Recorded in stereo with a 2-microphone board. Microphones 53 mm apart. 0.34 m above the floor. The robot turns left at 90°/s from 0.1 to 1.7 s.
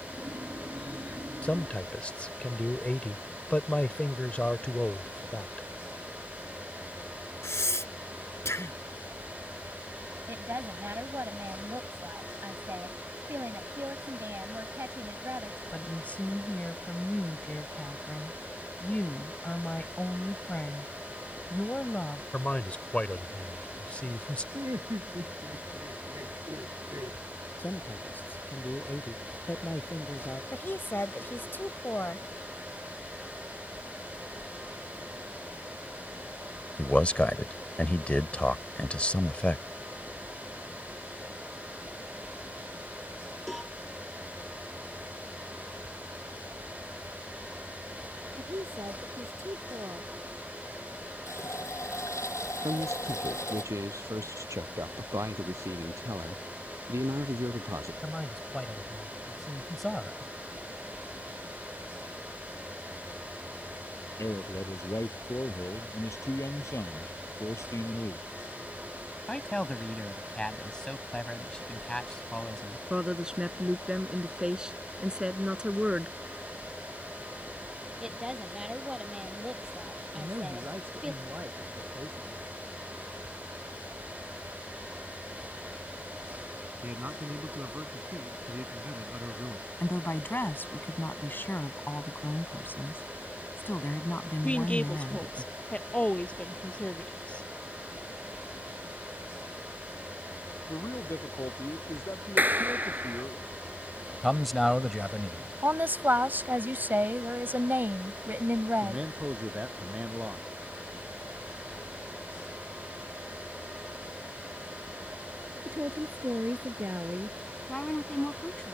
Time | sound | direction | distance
1.4 | a man speaking | 30° left (ahead or behind) | ?
7.4 | breathing | 65° left (ahead or behind) | ?
10.3 | a woman speaking | 55° right (ahead or behind) | ?
15.7 | a woman speaking | 30° left (ahead or behind) | ?
22.3 | a man speaking | 25° left (ahead or behind) | ?
24.5 | laughter | 70° right (ahead or behind) | ?
27.6 | a man speaking | 40° left (ahead or behind) | ?
30.5 | a woman speaking | 45° left (ahead or behind) | ?
36.8 | a man speaking | 25° left (ahead or behind) | ?
43.5 | a cowbell | 5° left (ahead or behind) | ?
48.4 | a woman speaking | 80° right | ?
51.3 | a running tap | 75° left (ahead or behind) | ?
52.6 | a man speaking | 75° right (ahead or behind) | ?
58.0 | a man speaking | 5° left (ahead or behind) | ?
64.2 | a man speaking | 70° left (ahead or behind) | ?
69.3 | a man speaking | 15° left (ahead or behind) | ?
72.9 | a woman speaking | 15° right (ahead or behind) | ?
78.0 | a woman speaking | 15° right (ahead or behind) | ?
80.1 | a man speaking | 45° right (ahead or behind) | ?
86.8 | a man speaking | 35° right (ahead or behind) | ?
89.8 | a woman speaking | 40° left (ahead or behind) | ?
94.4 | a woman speaking | 25° left (ahead or behind) | ?
100.7 | a man speaking | 65° left (ahead or behind) | ?
102.4 | a clap | 35° right (ahead or behind) | ?
104.2 | a man speaking | centre (ahead or behind) | ?
105.6 | a woman speaking | 40° right (ahead or behind) | ?
108.8 | a man speaking | 20° right (ahead or behind) | ?
115.7 | a woman speaking | 35° right (ahead or behind) | ?
117.7 | a woman speaking | 25° left (ahead or behind) | ?